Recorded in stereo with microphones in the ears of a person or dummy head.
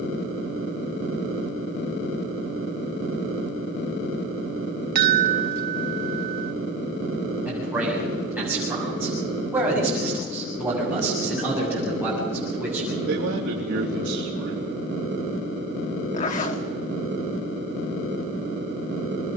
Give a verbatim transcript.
And praying, asked Franz. Where are these pistols, blunderbusses, and other deadly weapons with which you... They landed here this spring.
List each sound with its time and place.
5.0 s a chime: 55° right (ahead or behind), 1.2 m
7.5 s a man speaking: 10° right (ahead or behind), 7.5 m
13.1 s a man speaking: 70° right (ahead or behind), 3.5 m
16.1 s a zipper: 40° left (ahead or behind), 2 m